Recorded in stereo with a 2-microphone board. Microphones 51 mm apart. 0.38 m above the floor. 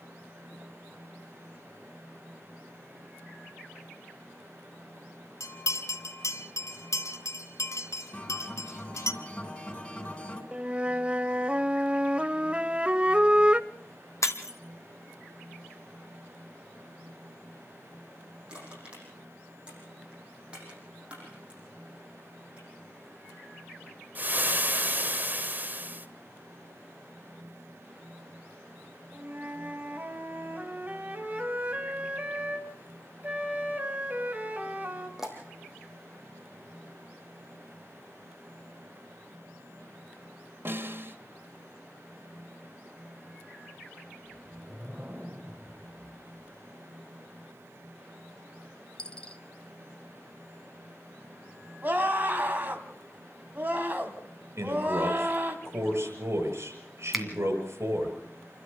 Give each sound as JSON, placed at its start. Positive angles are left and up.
{"t": 5.4, "sound": "a bell", "side_deg": 85, "distance_m": 1.2}
{"t": 8.1, "sound": "a guitar", "side_deg": 25, "distance_m": 3.0}
{"t": 10.5, "sound": "a flute", "side_deg": -25, "distance_m": 0.5}
{"t": 14.2, "sound": "breaking glass", "side_deg": 75, "distance_m": 1.2}
{"t": 18.5, "sound": "crushing", "side_deg": -20, "distance_m": 7.0}
{"t": 24.1, "sound": "frying", "side_deg": -40, "distance_m": 1.0}
{"t": 29.1, "sound": "a flute", "side_deg": -30, "distance_m": 1.8}
{"t": 35.2, "sound": "a pop", "side_deg": -10, "distance_m": 4.0}
{"t": 40.6, "sound": "a snare drum", "side_deg": -50, "distance_m": 1.7}
{"t": 44.2, "sound": "a whoosh", "side_deg": -15, "distance_m": 2.0}
{"t": 49.0, "sound": "a dropped coin", "side_deg": 15, "distance_m": 0.6}
{"t": 51.8, "sound": "a scream", "side_deg": -35, "distance_m": 3.0}
{"t": 54.6, "sound": "a man speaking", "side_deg": -55, "distance_m": 7.0}
{"t": 57.1, "sound": "a finger snap", "side_deg": 0, "distance_m": 2.0}